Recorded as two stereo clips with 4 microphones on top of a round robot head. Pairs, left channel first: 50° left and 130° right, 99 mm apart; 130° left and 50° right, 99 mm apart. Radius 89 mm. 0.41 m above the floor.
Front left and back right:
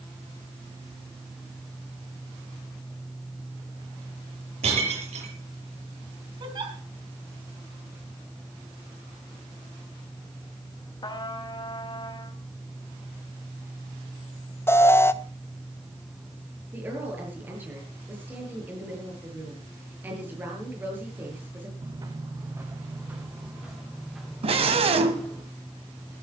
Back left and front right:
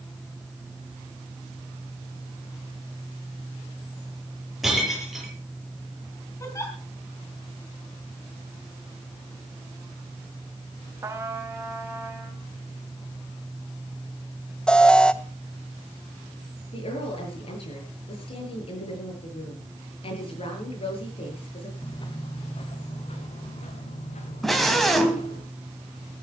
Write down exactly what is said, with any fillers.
The Earl, as he entered, was standing in the middle of the room, and his round, rosy face was a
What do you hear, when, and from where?
4.6 s breaking glass: 140° right, 6.5 m
6.4 s a giggle: 170° right, 4 m
11.0 s a trumpet: 10° left, 2.5 m
14.7 s an alarm: 60° left, 1.2 m
16.7 s a woman speaking: 160° left, 7.5 m
21.8 s footsteps: straight behind, 3 m; by 25.4 s 135° left, 4.5 m
24.4 s a scream: 140° right, 3 m